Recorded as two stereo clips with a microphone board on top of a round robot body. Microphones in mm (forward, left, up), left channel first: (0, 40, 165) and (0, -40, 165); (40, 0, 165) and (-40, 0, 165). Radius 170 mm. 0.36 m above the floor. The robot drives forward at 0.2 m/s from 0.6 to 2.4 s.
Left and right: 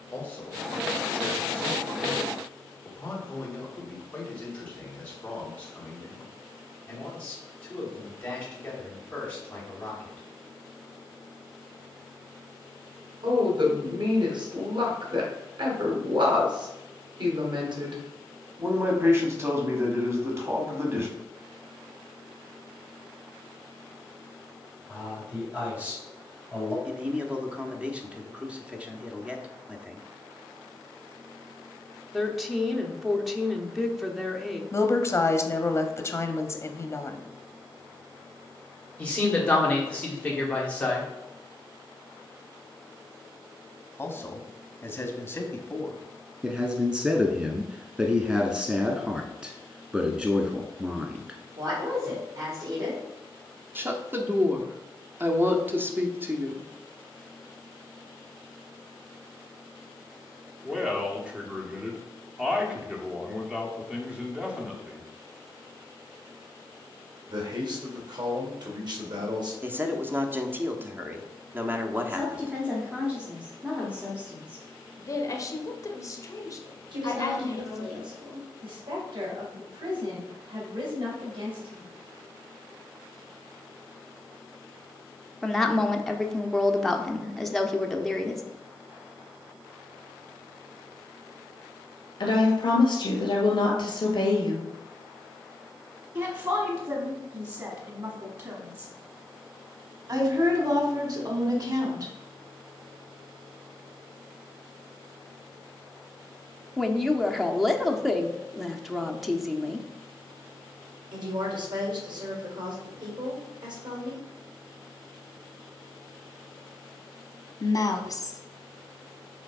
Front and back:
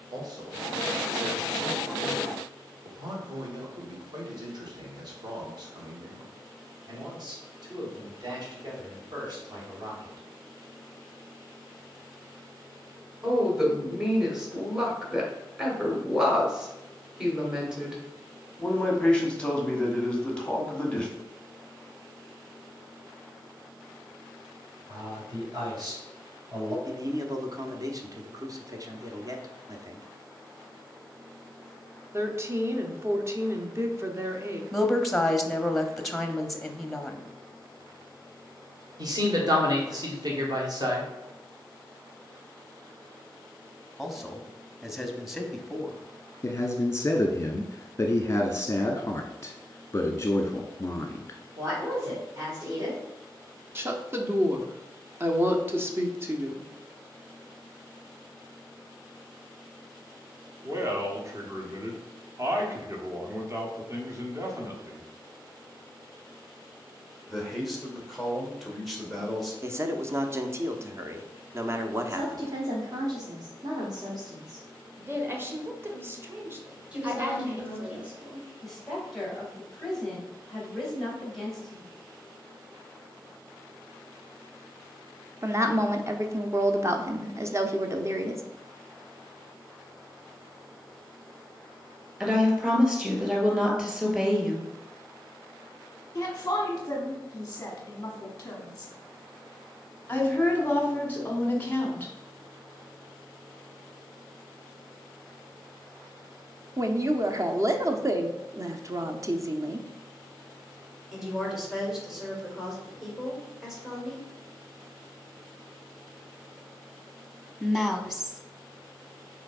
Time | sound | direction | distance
0.1 | a man speaking | 155° left | 2 m
6.9 | a man speaking | 155° left | 3 m
13.2 | a woman speaking | 95° right | 2 m
18.6 | a man speaking | 65° right | 1.6 m
24.9 | a man speaking | 160° right | 2.5 m
26.9 | a man speaking | 165° right | 1.1 m
32.1 | a woman speaking | straight behind | 1.1 m
34.7 | a woman speaking | 85° left | 0.9 m
39.0 | a man speaking | 160° left | 2 m
44.0 | a man speaking | 95° left | 1.2 m
46.4 | a man speaking | 20° right | 1.0 m
51.6 | a woman speaking | 115° right | 2.5 m
53.8 | a woman speaking | 140° right | 1.1 m
60.6 | a man speaking | 160° right | 1.6 m
67.3 | a man speaking | 90° right | 2 m
69.6 | a man speaking | 145° right | 1.0 m
72.1 | a woman speaking | 165° right | 1.5 m
75.0 | a woman speaking | 130° left | 1.3 m
76.9 | a woman speaking | 105° right | 2.5 m
78.6 | a woman speaking | 85° right | 2.5 m
85.4 | a woman speaking | 175° left | 1.0 m
92.2 | a woman speaking | 100° left | 2 m
96.2 | a woman speaking | 55° right | 1.3 m
100.1 | a woman speaking | 65° right | 1.6 m
106.8 | a woman speaking | straight behind | 0.9 m
111.1 | a woman speaking | 95° right | 2.5 m
117.6 | a woman speaking | 95° left | 1.2 m